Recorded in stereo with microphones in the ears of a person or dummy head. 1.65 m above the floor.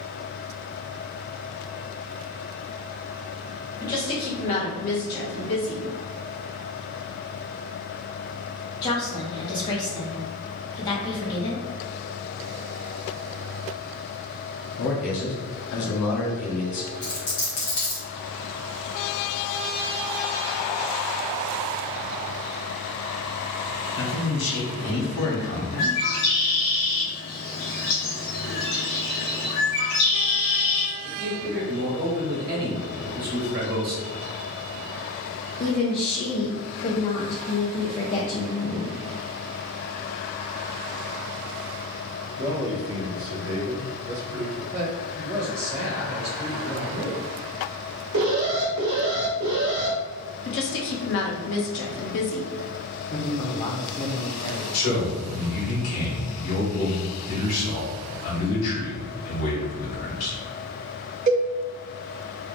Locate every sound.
3.8 s a woman speaking: 20° left (ahead or behind), 1.5 m; by 5.9 s 70° left (ahead or behind), 1.8 m
8.8 s a woman speaking: 25° left (ahead or behind), 1.0 m
14.8 s a man speaking: 55° left (ahead or behind), 0.8 m
17.0 s a dropped coin: 45° left (ahead or behind), 1.4 m
24.0 s a man speaking: 70° left (ahead or behind), 1.6 m
25.8 s a bird: 55° left (ahead or behind), 1.7 m
31.0 s a man speaking: 50° right (ahead or behind), 1.3 m
35.6 s a woman speaking: 30° left (ahead or behind), 0.5 m
42.4 s a man speaking: 70° right (ahead or behind), 1.2 m
44.7 s a man speaking: 35° right (ahead or behind), 1.5 m
48.1 s an alarm: 75° right (ahead or behind), 1.0 m
50.5 s a woman speaking: 50° left (ahead or behind), 0.7 m
53.1 s a man speaking: 20° left (ahead or behind), 0.6 m
54.7 s a man speaking: 70° left (ahead or behind), 1.7 m
61.3 s a cowbell: 35° right (ahead or behind), 0.7 m